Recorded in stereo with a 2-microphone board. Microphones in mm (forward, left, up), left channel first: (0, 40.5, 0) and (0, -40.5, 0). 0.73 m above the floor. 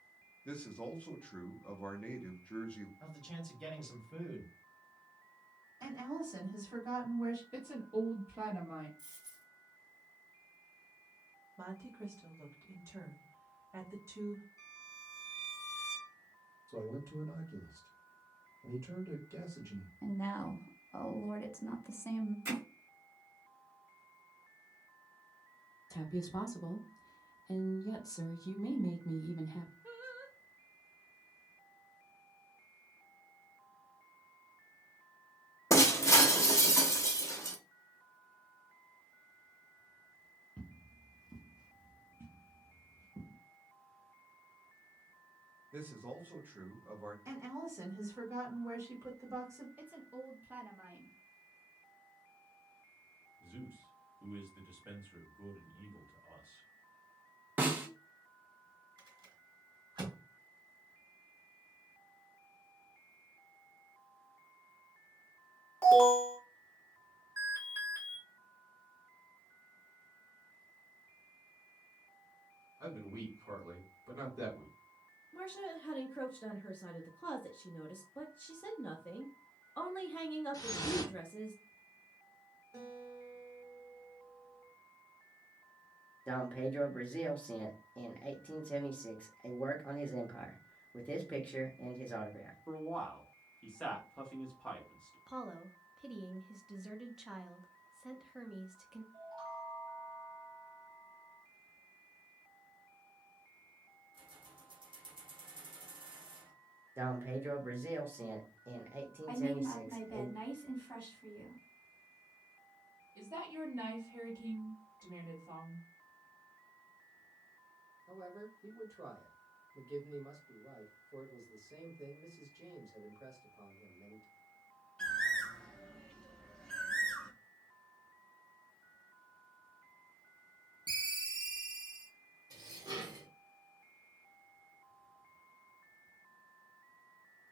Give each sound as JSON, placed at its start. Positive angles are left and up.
{"t": 0.5, "sound": "a man speaking", "side_deg": 15, "distance_m": 0.5}
{"t": 3.0, "sound": "a man speaking", "side_deg": 10, "distance_m": 1.1}
{"t": 5.8, "sound": "a woman speaking", "side_deg": -60, "distance_m": 1.7}
{"t": 7.5, "sound": "a woman speaking", "side_deg": -25, "distance_m": 1.1}
{"t": 9.0, "sound": "a dropped coin", "side_deg": -60, "distance_m": 1.4}
{"t": 11.6, "sound": "a woman speaking", "side_deg": -35, "distance_m": 1.2}
{"t": 14.6, "sound": "a violin", "side_deg": 40, "distance_m": 0.6}
{"t": 16.7, "sound": "a man speaking", "side_deg": -40, "distance_m": 1.4}
{"t": 20.0, "sound": "a woman speaking", "side_deg": 30, "distance_m": 0.5}
{"t": 22.4, "sound": "hammering", "side_deg": -30, "distance_m": 0.9}
{"t": 25.9, "sound": "a woman speaking", "side_deg": 45, "distance_m": 0.6}
{"t": 29.8, "sound": "singing", "side_deg": -25, "distance_m": 0.6}
{"t": 35.7, "sound": "breaking glass", "side_deg": 40, "distance_m": 0.5}
{"t": 40.6, "sound": "footsteps", "side_deg": 20, "distance_m": 0.9}
{"t": 45.7, "sound": "a man speaking", "side_deg": -25, "distance_m": 0.8}
{"t": 47.2, "sound": "a woman speaking", "side_deg": -40, "distance_m": 1.1}
{"t": 49.8, "sound": "a woman speaking", "side_deg": -25, "distance_m": 0.7}
{"t": 53.4, "sound": "a man speaking", "side_deg": -25, "distance_m": 1.1}
{"t": 57.6, "sound": "a snare drum", "side_deg": -25, "distance_m": 0.7}
{"t": 59.0, "sound": "a rattle", "side_deg": -75, "distance_m": 1.7}
{"t": 65.8, "sound": "an alarm", "side_deg": 30, "distance_m": 1.3}
{"t": 67.4, "sound": "an alarm", "side_deg": -40, "distance_m": 1.1}
{"t": 72.8, "sound": "a man speaking", "side_deg": -50, "distance_m": 1.7}
{"t": 75.3, "sound": "a woman speaking", "side_deg": 25, "distance_m": 0.5}
{"t": 80.5, "sound": "dripping", "side_deg": 50, "distance_m": 0.5}
{"t": 82.7, "sound": "a guitar", "side_deg": -35, "distance_m": 1.0}
{"t": 86.3, "sound": "a man speaking", "side_deg": 15, "distance_m": 0.6}
{"t": 92.7, "sound": "a man speaking", "side_deg": 15, "distance_m": 0.8}
{"t": 95.3, "sound": "a woman speaking", "side_deg": -5, "distance_m": 0.6}
{"t": 99.1, "sound": "a chime", "side_deg": -60, "distance_m": 0.9}
{"t": 104.1, "sound": "keys jangling", "side_deg": -85, "distance_m": 1.0}
{"t": 107.0, "sound": "a man speaking", "side_deg": -30, "distance_m": 1.0}
{"t": 109.3, "sound": "a woman speaking", "side_deg": 30, "distance_m": 1.0}
{"t": 113.2, "sound": "a woman speaking", "side_deg": -40, "distance_m": 1.6}
{"t": 118.1, "sound": "a man speaking", "side_deg": -40, "distance_m": 1.2}
{"t": 125.0, "sound": "a bird", "side_deg": 10, "distance_m": 0.6}
{"t": 130.9, "sound": "a ringtone", "side_deg": -65, "distance_m": 0.9}
{"t": 132.5, "sound": "dishes clattering", "side_deg": -55, "distance_m": 1.0}